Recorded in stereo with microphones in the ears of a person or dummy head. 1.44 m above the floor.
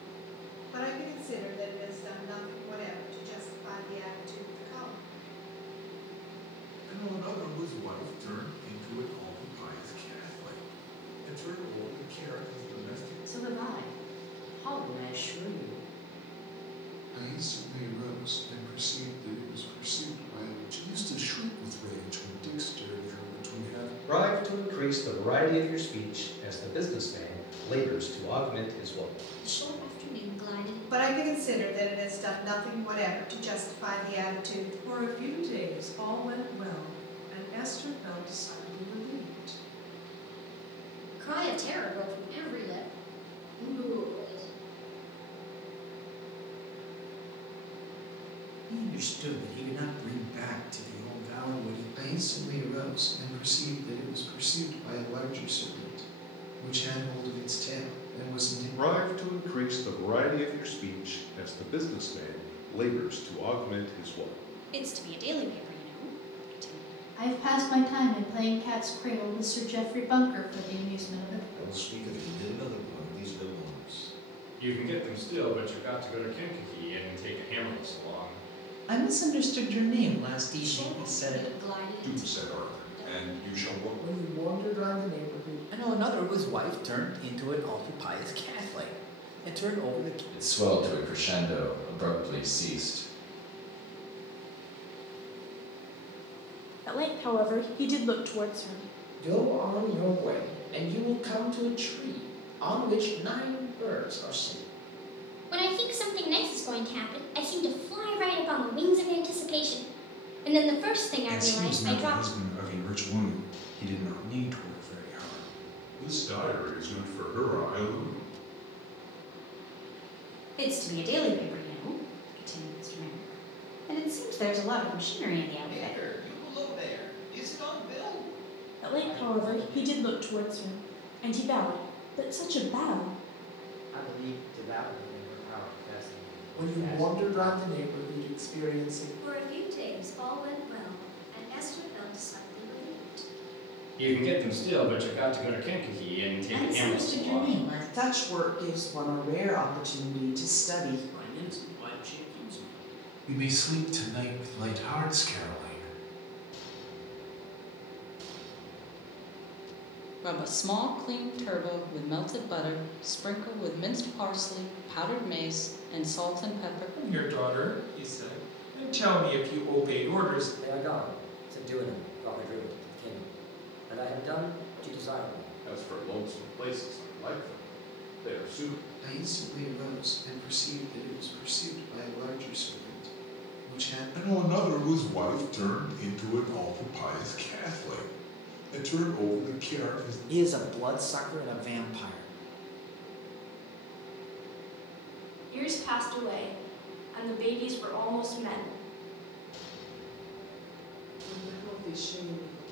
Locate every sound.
0.7 s a woman speaking: 70° left (ahead or behind), 0.7 m; by 5.0 s 50° right (ahead or behind), 2 m
6.9 s a man speaking: 80° right, 1.6 m
13.3 s a woman speaking: 15° left (ahead or behind), 0.8 m
17.1 s a man speaking: 20° right (ahead or behind), 0.7 m
20.7 s a man speaking: 70° right (ahead or behind), 0.9 m
24.1 s a man speaking: 40° left (ahead or behind), 0.9 m
29.4 s a woman speaking: 85° left, 0.9 m
30.9 s a woman speaking: 65° right (ahead or behind), 1.5 m
34.9 s a woman speaking: 55° right (ahead or behind), 1.1 m
41.1 s a woman speaking: 70° right (ahead or behind), 1.2 m
43.6 s a woman speaking: 50° right (ahead or behind), 1.2 m
48.7 s a man speaking: 55° right (ahead or behind), 0.8 m
52.0 s a man speaking: 45° right (ahead or behind), 1.8 m
58.8 s a man speaking: 40° left (ahead or behind), 0.5 m
64.7 s a woman speaking: 35° right (ahead or behind), 0.6 m
67.2 s a woman speaking: 65° left (ahead or behind), 1.3 m
71.5 s a man speaking: 45° right (ahead or behind), 1.3 m
74.6 s a man speaking: 45° right (ahead or behind), 1.5 m
78.9 s a woman speaking: 35° right (ahead or behind), 0.7 m
80.6 s a woman speaking: 35° right (ahead or behind), 1.3 m
82.0 s a man speaking: 40° right (ahead or behind), 1.6 m
84.0 s a woman speaking: 70° right (ahead or behind), 1.7 m
85.7 s a man speaking: 30° right (ahead or behind), 0.6 m
90.3 s a man speaking: 15° right (ahead or behind), 1.1 m
96.9 s a woman speaking: 15° left (ahead or behind), 0.5 m
99.2 s a man speaking: 80° right, 1.3 m
105.5 s a woman speaking: 5° right (ahead or behind), 0.9 m
111.3 s a man speaking: centre (ahead or behind), 1.0 m
116.0 s a man speaking: 75° right (ahead or behind), 1.6 m
120.6 s a woman speaking: 15° left (ahead or behind), 0.7 m
125.7 s a man speaking: 15° left (ahead or behind), 1.2 m
128.8 s a woman speaking: 60° left (ahead or behind), 0.5 m
133.9 s a man speaking: 55° right (ahead or behind), 0.5 m
136.5 s a woman speaking: 85° right, 1.7 m
139.2 s a woman speaking: 85° right, 1.2 m
144.0 s a man speaking: 75° right (ahead or behind), 1.6 m
146.5 s a woman speaking: 50° left (ahead or behind), 1.0 m
147.9 s a woman speaking: 10° left (ahead or behind), 0.5 m
151.1 s a man speaking: 60° right (ahead or behind), 1.0 m
153.3 s a man speaking: 80° right, 1.7 m
160.2 s a woman speaking: 25° left (ahead or behind), 0.6 m
167.0 s a woman speaking: 80° right, 1.4 m
170.6 s a man speaking: 80° right, 0.9 m
175.6 s a man speaking: 15° left (ahead or behind), 0.7 m
179.0 s a man speaking: 50° right (ahead or behind), 2.0 m
184.1 s a man speaking: 35° left (ahead or behind), 1.0 m
190.3 s a man speaking: 30° right (ahead or behind), 0.5 m
195.5 s a woman speaking: 85° right, 1.6 m
201.3 s a woman speaking: 15° right (ahead or behind), 0.9 m